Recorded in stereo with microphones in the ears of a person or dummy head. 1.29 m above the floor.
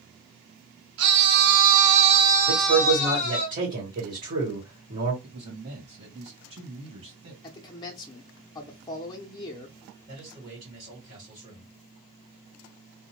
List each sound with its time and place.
1.0 s a scream: 60° right (ahead or behind), 1.0 m; by 3.5 s 45° left (ahead or behind), 0.6 m
2.5 s a man speaking: 35° right (ahead or behind), 1.4 m
5.2 s a man speaking: 35° right (ahead or behind), 1.7 m
7.4 s a man speaking: 25° left (ahead or behind), 0.6 m
10.1 s a man speaking: 35° right (ahead or behind), 1.6 m